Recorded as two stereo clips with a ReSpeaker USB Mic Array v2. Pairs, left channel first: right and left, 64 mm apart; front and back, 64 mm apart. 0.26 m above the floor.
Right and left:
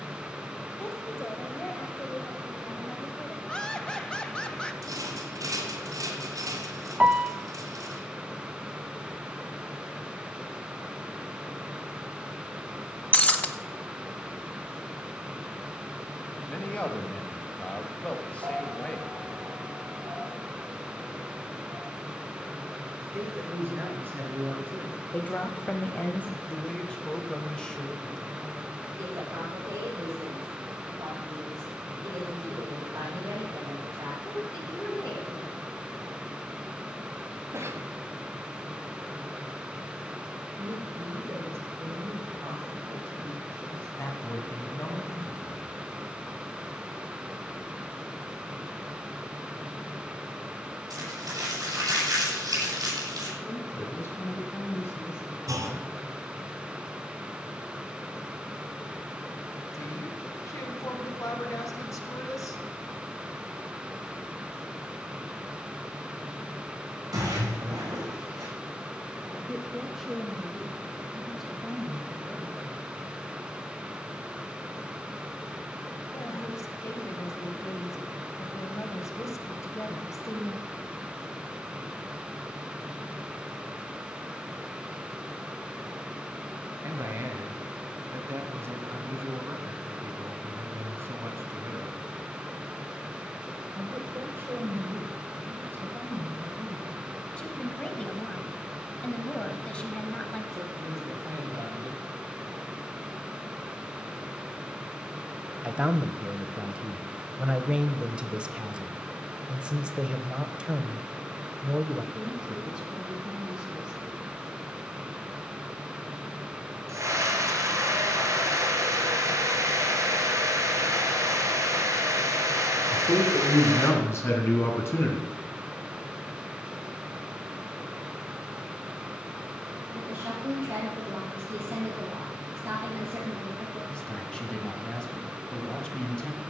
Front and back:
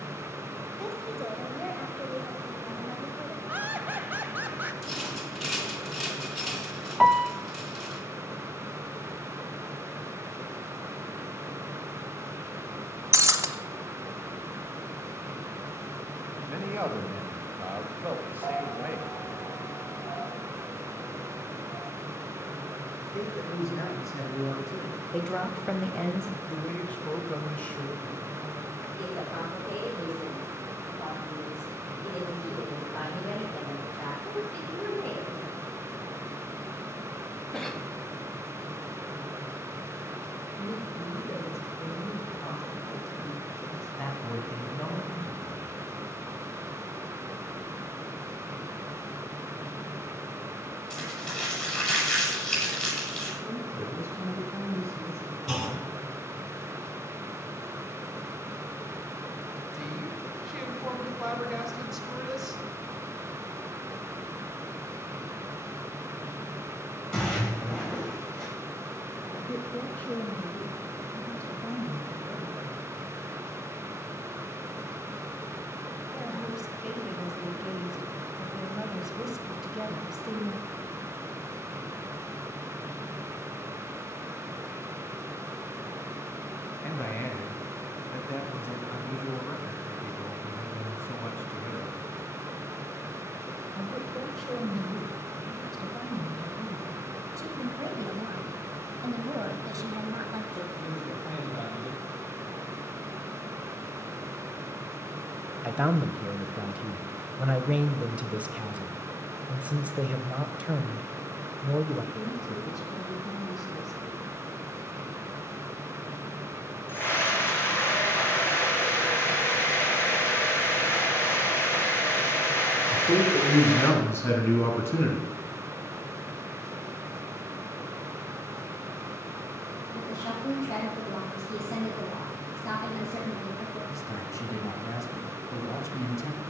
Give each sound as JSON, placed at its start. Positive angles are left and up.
{"t": 0.8, "sound": "a woman speaking", "azimuth_deg": -80, "distance_m": 1.8}
{"t": 3.5, "sound": "laughter", "azimuth_deg": -155, "distance_m": 1.0}
{"t": 4.8, "sound": "a rattle", "azimuth_deg": 85, "distance_m": 3.0}
{"t": 7.0, "sound": "a piano", "azimuth_deg": 110, "distance_m": 0.6}
{"t": 13.1, "sound": "breaking glass", "azimuth_deg": -155, "distance_m": 1.2}
{"t": 16.5, "sound": "a man speaking", "azimuth_deg": -145, "distance_m": 1.9}
{"t": 18.4, "sound": "a bell", "azimuth_deg": 55, "distance_m": 2.5}
{"t": 23.0, "sound": "a man speaking", "azimuth_deg": 30, "distance_m": 3.5}
{"t": 25.1, "sound": "a woman speaking", "azimuth_deg": -70, "distance_m": 1.1}
{"t": 26.5, "sound": "a man speaking", "azimuth_deg": -35, "distance_m": 1.2}
{"t": 29.0, "sound": "a woman speaking", "azimuth_deg": 50, "distance_m": 9.5}
{"t": 34.2, "sound": "a woman speaking", "azimuth_deg": -65, "distance_m": 5.0}
{"t": 37.5, "sound": "a cough", "azimuth_deg": 80, "distance_m": 1.4}
{"t": 40.6, "sound": "a woman speaking", "azimuth_deg": 40, "distance_m": 4.0}
{"t": 44.0, "sound": "a man speaking", "azimuth_deg": -60, "distance_m": 2.5}
{"t": 50.9, "sound": "crumpling", "azimuth_deg": 70, "distance_m": 9.5}
{"t": 53.4, "sound": "a woman speaking", "azimuth_deg": -130, "distance_m": 4.0}
{"t": 55.5, "sound": "a clunk", "azimuth_deg": 95, "distance_m": 2.5}
{"t": 59.7, "sound": "a woman speaking", "azimuth_deg": -100, "distance_m": 2.5}
{"t": 67.1, "sound": "a splash", "azimuth_deg": 75, "distance_m": 7.5}
{"t": 69.3, "sound": "a woman speaking", "azimuth_deg": 5, "distance_m": 1.4}
{"t": 76.1, "sound": "a woman speaking", "azimuth_deg": -100, "distance_m": 2.0}
{"t": 86.8, "sound": "a man speaking", "azimuth_deg": 45, "distance_m": 2.0}
{"t": 93.8, "sound": "a woman speaking", "azimuth_deg": 85, "distance_m": 1.5}
{"t": 97.4, "sound": "a woman speaking", "azimuth_deg": -160, "distance_m": 2.0}
{"t": 100.5, "sound": "a man speaking", "azimuth_deg": 55, "distance_m": 5.5}
{"t": 105.6, "sound": "a man speaking", "azimuth_deg": 140, "distance_m": 1.0}
{"t": 112.1, "sound": "a woman speaking", "azimuth_deg": 10, "distance_m": 3.0}
{"t": 116.9, "sound": "a scream", "azimuth_deg": 50, "distance_m": 4.0}
{"t": 122.9, "sound": "a man speaking", "azimuth_deg": -50, "distance_m": 3.0}
{"t": 129.9, "sound": "a woman speaking", "azimuth_deg": 30, "distance_m": 7.5}
{"t": 133.9, "sound": "a man speaking", "azimuth_deg": -20, "distance_m": 2.5}